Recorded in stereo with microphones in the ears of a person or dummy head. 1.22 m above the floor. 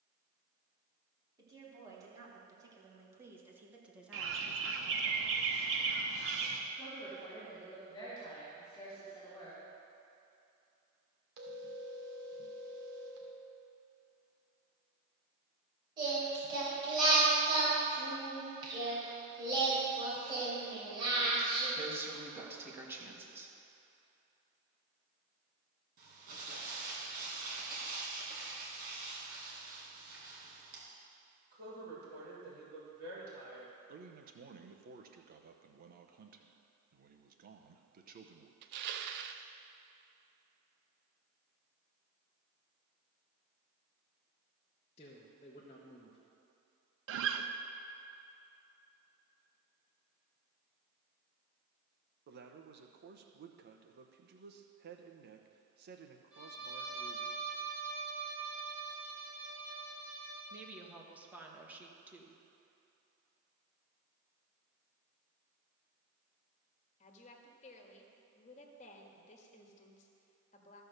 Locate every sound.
1.4 s a woman speaking: 20° right (ahead or behind), 3 m; by 5.1 s 30° left (ahead or behind), 0.7 m
4.1 s a bird: 65° right (ahead or behind), 1.0 m
6.7 s a woman speaking: 15° left (ahead or behind), 2.5 m
11.4 s a phone ringing: 65° right (ahead or behind), 2.0 m
16.0 s singing: 30° right (ahead or behind), 3.5 m
21.8 s a woman speaking: 10° right (ahead or behind), 1.8 m
26.0 s crumpling: 50° right (ahead or behind), 3 m
31.5 s a woman speaking: 60° right (ahead or behind), 3.5 m
33.9 s a man speaking: 40° right (ahead or behind), 0.8 m
38.6 s crushing: 60° right (ahead or behind), 0.6 m
45.0 s a man speaking: 35° left (ahead or behind), 0.9 m
47.1 s a guitar: 75° right (ahead or behind), 0.7 m
52.3 s a man speaking: 50° right (ahead or behind), 0.8 m
56.3 s a violin: 5° right (ahead or behind), 3.5 m
60.5 s a woman speaking: 5° right (ahead or behind), 1.2 m
67.0 s a woman speaking: 40° left (ahead or behind), 1.5 m